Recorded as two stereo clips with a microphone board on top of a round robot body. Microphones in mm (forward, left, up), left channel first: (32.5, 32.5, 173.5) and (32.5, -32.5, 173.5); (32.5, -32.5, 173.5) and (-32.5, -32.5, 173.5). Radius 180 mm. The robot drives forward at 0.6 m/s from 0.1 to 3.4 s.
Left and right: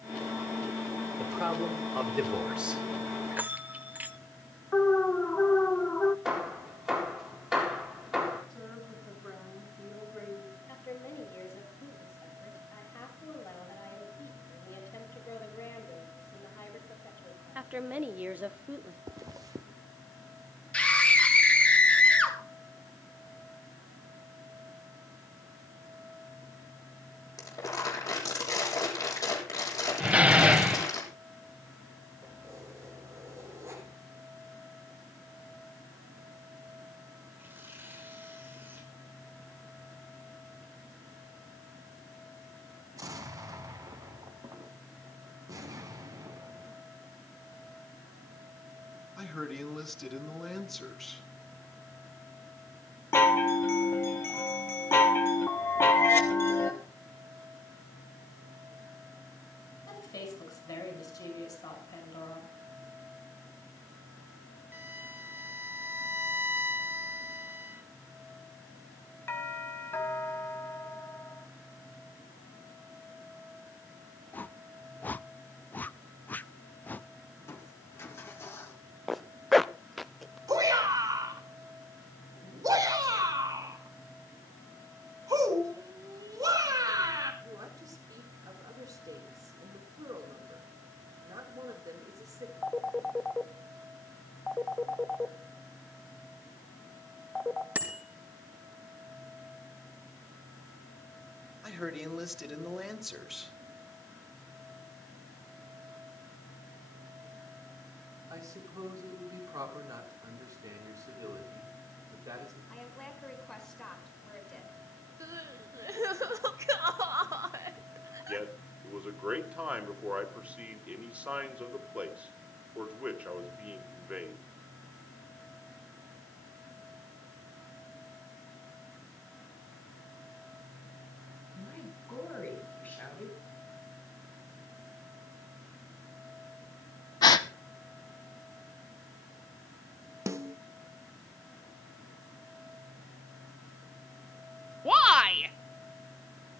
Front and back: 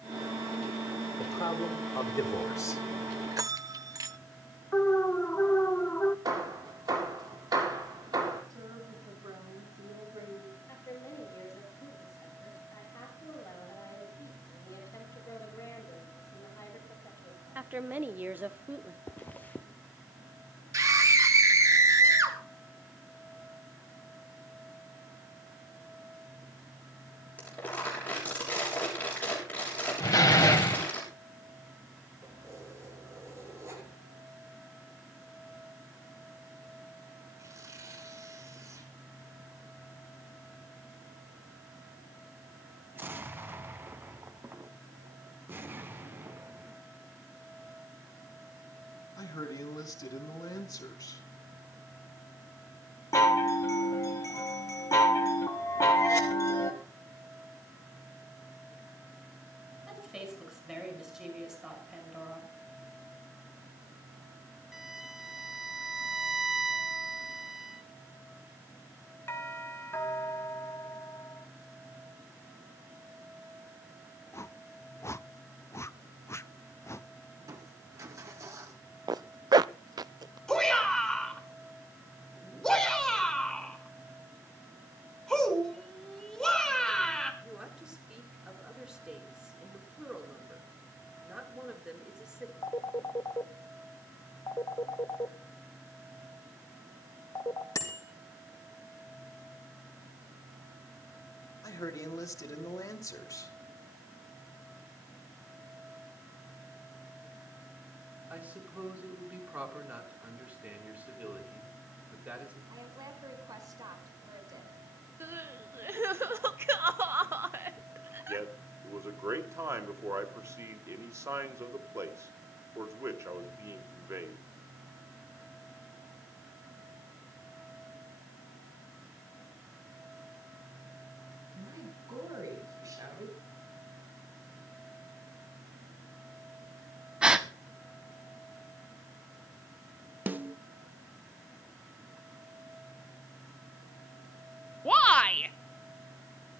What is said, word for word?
The problem of divorce. After many years of fruitless effort, I have to allow that I repeat in the attempt to grow the grandeur in the hybrid perpetual. After many years of fruitless. I heard he enlisted in the Lancers. That face looks very mischievous, thought Pandora. I heard he enlisted in the Lancers. I suppose it would be proper not to understand your civility, but that is... I am glad the request stopped where it did. Oh, God! Yet, it was a great time before I perceived any signs of the place towards which I was being conveyed. Glory, shall we? Why?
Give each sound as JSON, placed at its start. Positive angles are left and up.
{"t": 1.2, "sound": "a man speaking", "azimuth_deg": -15, "distance_m": 3.5}
{"t": 3.3, "sound": "a bell", "azimuth_deg": -150, "distance_m": 0.6}
{"t": 4.7, "sound": "an alarm", "azimuth_deg": 40, "distance_m": 1.3}
{"t": 6.2, "sound": "hammering", "azimuth_deg": -170, "distance_m": 7.0}
{"t": 8.5, "sound": "a woman speaking", "azimuth_deg": 170, "distance_m": 8.0}
{"t": 10.7, "sound": "a woman speaking", "azimuth_deg": 45, "distance_m": 10.0}
{"t": 17.6, "sound": "a woman speaking", "azimuth_deg": -135, "distance_m": 1.2}
{"t": 19.1, "sound": "a zipper", "azimuth_deg": -65, "distance_m": 0.5}
{"t": 20.7, "sound": "a scream", "azimuth_deg": 160, "distance_m": 3.0}
{"t": 27.4, "sound": "crumpling", "azimuth_deg": 65, "distance_m": 7.0}
{"t": 30.0, "sound": "a door slam", "azimuth_deg": -20, "distance_m": 1.8}
{"t": 32.2, "sound": "keys jangling", "azimuth_deg": -135, "distance_m": 10.0}
{"t": 37.4, "sound": "tearing paper", "azimuth_deg": -145, "distance_m": 5.5}
{"t": 43.0, "sound": "an explosion", "azimuth_deg": -120, "distance_m": 1.2}
{"t": 49.2, "sound": "a man speaking", "azimuth_deg": 5, "distance_m": 3.5}
{"t": 53.1, "sound": "a chime", "azimuth_deg": 40, "distance_m": 2.5}
{"t": 59.9, "sound": "a woman speaking", "azimuth_deg": 100, "distance_m": 6.0}
{"t": 64.7, "sound": "a violin", "azimuth_deg": -100, "distance_m": 1.5}
{"t": 69.3, "sound": "a doorbell", "azimuth_deg": 45, "distance_m": 3.5}
{"t": 74.3, "sound": "a whoosh", "azimuth_deg": 30, "distance_m": 0.7}
{"t": 77.4, "sound": "crushing", "azimuth_deg": 140, "distance_m": 2.0}
{"t": 79.1, "sound": "a zipper", "azimuth_deg": 180, "distance_m": 0.5}
{"t": 80.5, "sound": "a shout", "azimuth_deg": -80, "distance_m": 5.5}
{"t": 87.4, "sound": "a woman speaking", "azimuth_deg": -100, "distance_m": 6.0}
{"t": 92.6, "sound": "a phone ringing", "azimuth_deg": 10, "distance_m": 1.3}
{"t": 97.8, "sound": "a bicycle bell", "azimuth_deg": -25, "distance_m": 4.5}
{"t": 101.6, "sound": "a man speaking", "azimuth_deg": -5, "distance_m": 3.0}
{"t": 108.3, "sound": "a man speaking", "azimuth_deg": -115, "distance_m": 5.0}
{"t": 112.7, "sound": "a woman speaking", "azimuth_deg": 170, "distance_m": 5.0}
{"t": 115.2, "sound": "crying", "azimuth_deg": -125, "distance_m": 0.9}
{"t": 118.3, "sound": "a man speaking", "azimuth_deg": -155, "distance_m": 2.5}
{"t": 131.6, "sound": "a woman speaking", "azimuth_deg": 155, "distance_m": 9.0}
{"t": 137.2, "sound": "a gasp", "azimuth_deg": 105, "distance_m": 0.7}
{"t": 140.3, "sound": "a snare drum", "azimuth_deg": -120, "distance_m": 0.8}
{"t": 144.8, "sound": "a shout", "azimuth_deg": -35, "distance_m": 0.9}